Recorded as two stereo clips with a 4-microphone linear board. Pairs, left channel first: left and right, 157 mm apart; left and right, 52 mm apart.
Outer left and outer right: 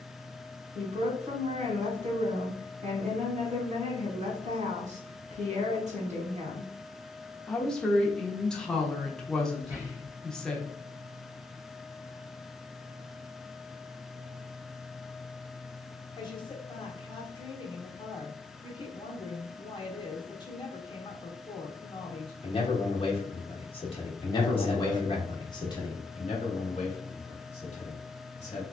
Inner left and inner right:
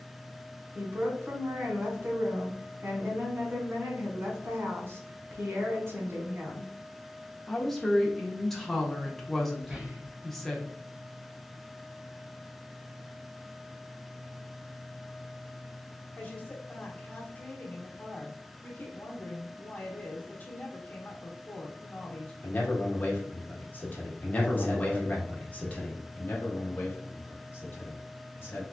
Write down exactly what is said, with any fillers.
He broke from her and left the room, and in another minute had left the house, Pierre attending him. "I was very intolerant, wasn't I?" he said. As you sit back, half dreaming in the car, you keep wondering why it is that you never came up before from all these. I never run away from anybody, said Teddy. I never run away from anybody, said Teddy. I never run away from anybody, said Teddy.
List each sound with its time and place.
0.8 s a woman speaking: 50° right (ahead or behind), 1.3 m
7.5 s a woman speaking: 5° left (ahead or behind), 0.8 m
9.6 s whispering: 20° right (ahead or behind), 2.0 m
16.2 s a woman speaking: 30° left (ahead or behind), 1.0 m
22.4 s a man speaking: 35° left (ahead or behind), 1.1 m
24.2 s a man speaking: 30° left (ahead or behind), 1.1 m
26.1 s a man speaking: 35° left (ahead or behind), 1.4 m